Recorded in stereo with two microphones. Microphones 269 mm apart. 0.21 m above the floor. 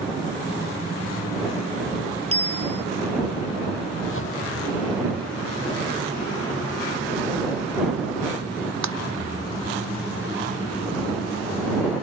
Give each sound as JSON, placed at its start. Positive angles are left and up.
{"t": 2.3, "sound": "a bicycle bell", "side_deg": -25}
{"t": 4.1, "sound": "a whoosh", "side_deg": 50}
{"t": 8.8, "sound": "a ringtone", "side_deg": -80}